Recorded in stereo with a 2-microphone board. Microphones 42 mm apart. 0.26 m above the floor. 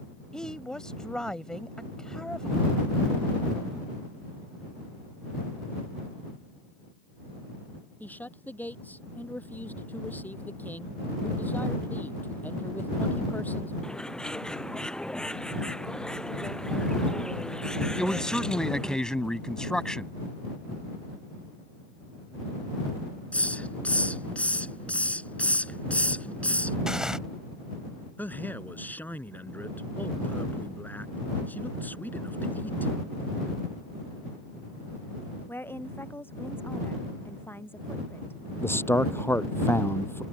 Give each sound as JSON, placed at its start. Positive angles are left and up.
{"t": 0.3, "sound": "a woman speaking", "side_deg": 15}
{"t": 8.0, "sound": "a man speaking", "side_deg": 45}
{"t": 13.8, "sound": "a bird", "side_deg": 15}
{"t": 18.0, "sound": "a man speaking", "side_deg": 15}
{"t": 23.3, "sound": "a hiss", "side_deg": 35}
{"t": 26.9, "sound": "tearing paper", "side_deg": -15}
{"t": 28.2, "sound": "a man speaking", "side_deg": 50}
{"t": 35.5, "sound": "a woman speaking", "side_deg": 70}
{"t": 38.6, "sound": "a man speaking", "side_deg": 75}